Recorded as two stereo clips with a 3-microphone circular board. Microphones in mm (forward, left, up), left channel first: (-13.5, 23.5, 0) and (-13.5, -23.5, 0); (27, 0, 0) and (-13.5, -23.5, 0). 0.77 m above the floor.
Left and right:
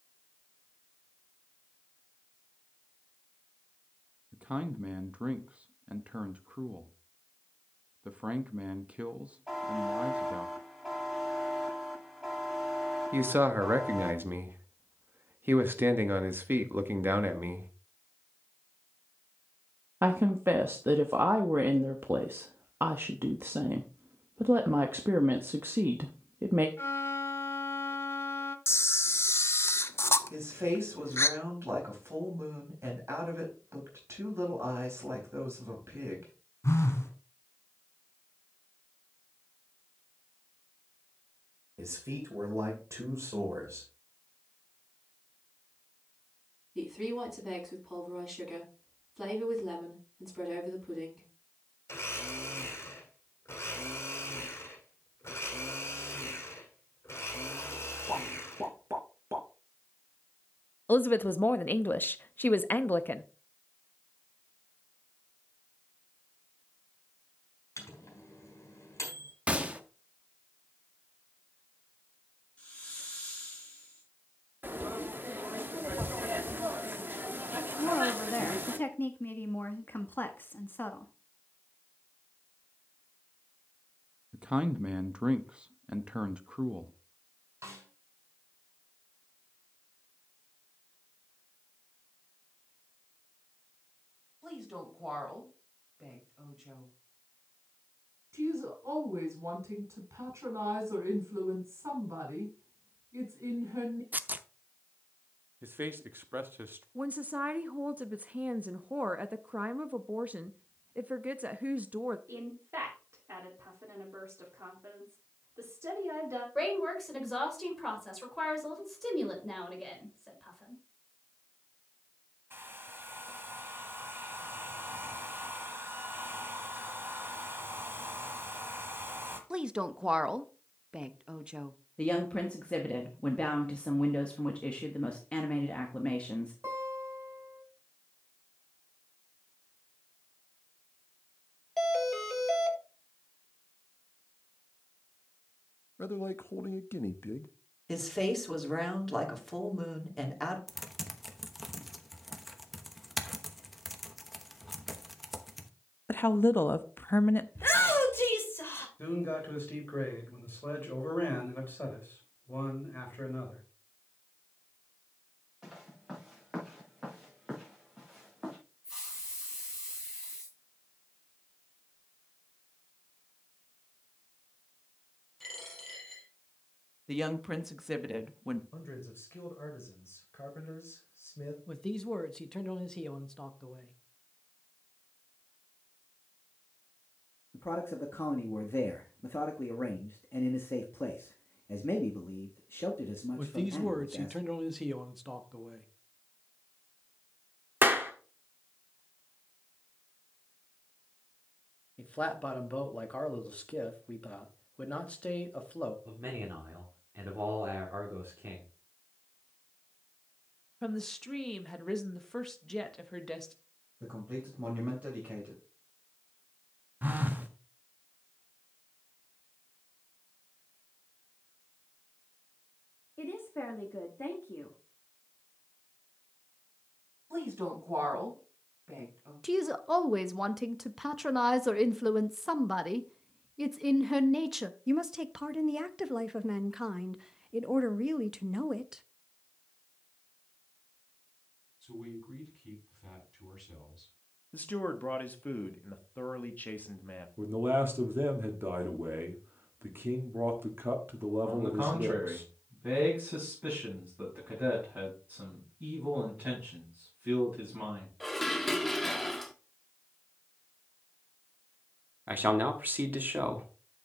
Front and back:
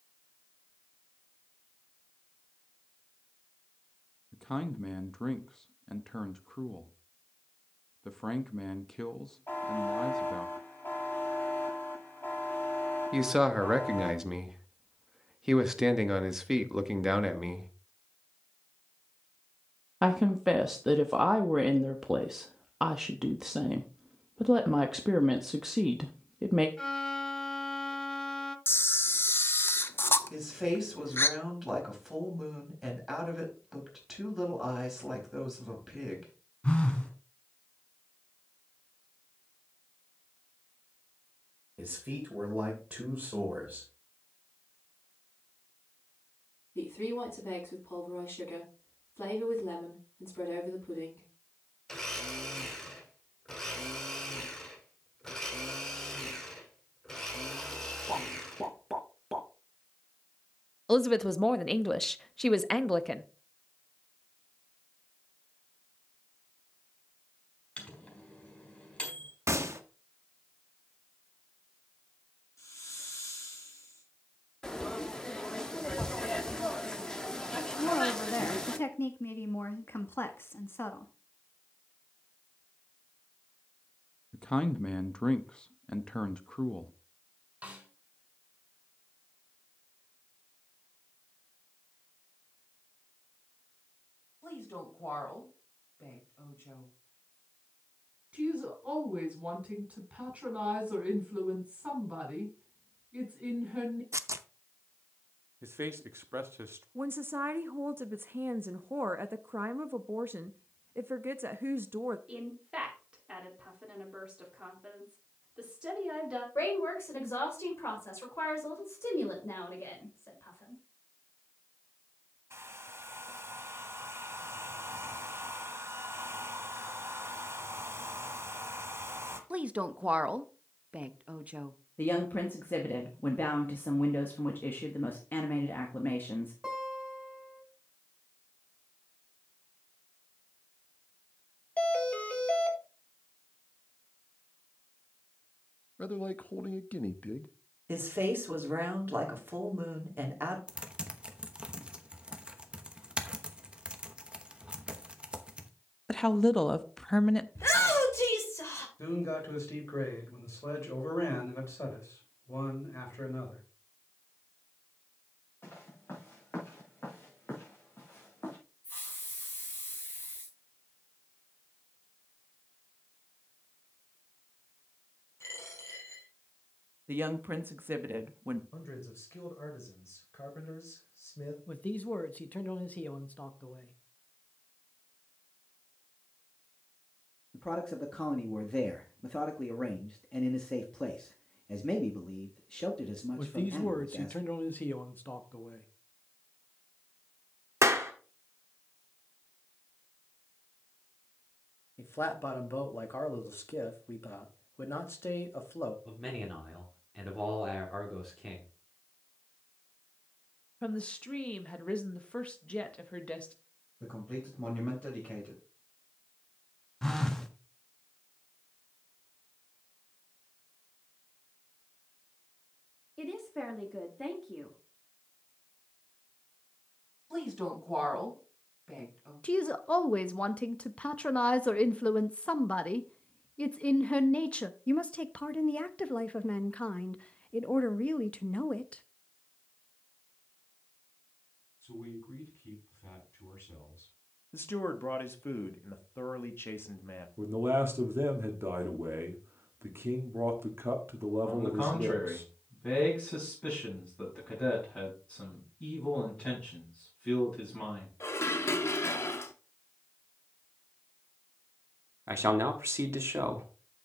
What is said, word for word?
The kind man drinks and turns cruel. The frank man kills and lies about it. Usaha recognized me. He was standing on his feet looking down at me. I confess that if I were in their place, I should do the same. But let my experiment succeed. It may... His face was round like a full moon, and out of it looked two little eyes like those of a pig. His feet were like two swords. Beat three whites of eggs with pulverized sugar, flavour with lemon, and spread over the pudding. Elizabeth was more than English. She was Anglican. The technique may be more complex and subtle. The kind man drinks and turns cruel. Please don't quarrel, begged Ojo. She's always wanting to patronize or influence somebody. It's in her... His face expressed his... When society holds up its hands in horror at the crime of abortion, it forgets at whose door... In fact, added Puffin in a burst of confidence, the study I've done... Brainwork's an exhausting process, requires a little stimulant now and again, said Puffin. Please don't quarrel, begged Ojo. The young prince exhibited when bowing to some windows from which issued the most animated acclamations. Rather like holding a guinea pig. His face was round like a full moon and out... But how little of permanent... Soon got to a steep grade when the sledge overran and upset us, one after another. The young prince exhibited when hundreds of skilled artisans, carpenters, smiths... With these words, he turned on his heel and stalked away. The products of the colony were there, methodically arranged, and in a safe place, as may be believed, sheltered as much With from these words, he turned on his heel and stalked away. A flat-bottomed boat like our little skiff, we thought, would not stay afloat. Of many an isle, and of all our Argos king. From the stream had risen the first jet of her destiny. The completed monument dedicated. It is fairly good, thank you. Please don't quarrel, begged Ojo. She's always wanting to patronize or influence somebody. It's in her nature. You must take part in the active life of mankind in order really to know it. So we agreed to keep the fact to ourselves. The steward brought his food in a thoroughly chastened manner. When the last of them had died away, the king brought the cup to the level of his lips. On the contrary, vague suspicions that the cadet had some evil intentions filled his mind. I shall now proceed to show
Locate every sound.
4.3 s a man speaking: 45° right, 0.9 m
9.5 s a buzzer: 10° right, 2 m
13.1 s a man speaking: 70° right, 0.9 m
20.0 s a woman speaking: 70° right, 0.7 m
26.8 s a violin: 105° left, 0.7 m
28.7 s a camera shutter: 65° left, 0.6 m
30.3 s a woman speaking: 65° right, 4.5 m
36.6 s a phone buzzing: 95° left, 1.8 m
41.8 s a man speaking: 80° right, 2.5 m
46.8 s a woman speaking: 5° right, 6 m
51.9 s a blender: 105° left, 2.5 m
58.1 s a pop: 70° right, 5 m
60.9 s a woman speaking: 110° left, 0.6 m
67.8 s a microwave: 95° left, 3.5 m
69.5 s a gunshot: 155° right, 0.9 m
72.6 s a hiss: 20° left, 4 m
74.6 s frying: 45° right, 1.0 m
77.8 s a woman speaking: 55° left, 1.1 m
84.3 s a man speaking: 35° right, 0.7 m
87.6 s a snare drum: 85° right, 3.5 m
94.4 s a woman speaking: 10° right, 4.5 m
98.3 s a woman speaking: 85° right, 4 m
104.1 s tearing paper: 145° right, 0.5 m
105.6 s a man speaking: 125° right, 0.9 m
107.0 s a woman speaking: 135° right, 0.5 m
112.3 s a woman speaking: 80° right, 2.5 m
116.5 s a woman speaking: straight ahead, 3.5 m
122.5 s a hair dryer: 125° right, 1.2 m
129.5 s a woman speaking: 135° right, 0.6 m
132.0 s a woman speaking: 35° left, 1.2 m
136.6 s a guitar: 75° right, 4 m
141.8 s a doorbell: 5° left, 1.6 m
146.0 s a man speaking: 80° left, 0.6 m
147.9 s a woman speaking: 175° left, 2.5 m
150.7 s typing on a keyboard: 175° right, 1.0 m
156.1 s a woman speaking: 105° left, 0.5 m
157.6 s a shout: 50° left, 2.5 m
159.0 s a man speaking: 45° left, 4 m
165.6 s footsteps: 10° right, 5.5 m
168.8 s a hiss: 15° right, 6 m
175.4 s a dropped coin: 5° left, 4 m
177.1 s a woman speaking: 175° right, 0.8 m
178.7 s a man speaking: 55° left, 3.5 m
181.7 s a man speaking: 25° left, 0.9 m
187.5 s a man speaking: 100° left, 1.1 m
193.4 s a man speaking: 10° right, 1.1 m
197.8 s a clap: 135° right, 1.5 m
202.0 s a man speaking: 30° left, 1.4 m
206.1 s a man speaking: 55° right, 1.9 m
210.8 s a woman speaking: 20° left, 1.0 m
214.0 s a man speaking: 35° right, 4 m
217.0 s a phone buzzing: 50° right, 1.0 m
223.2 s a woman speaking: 115° left, 1.4 m
227.3 s a woman speaking: 55° right, 4.5 m
229.4 s a woman speaking: 10° right, 0.6 m
234.9 s a woman speaking: 20° right, 0.6 m
241.8 s a man speaking: 5° right, 6.5 m
244.5 s a man speaking: 45° left, 1.2 m
247.4 s a man speaking: 125° right, 1.6 m
251.4 s a man speaking: 35° right, 4.5 m
258.2 s dishes clattering: straight ahead, 0.9 m
262.3 s a man speaking: 135° right, 1.4 m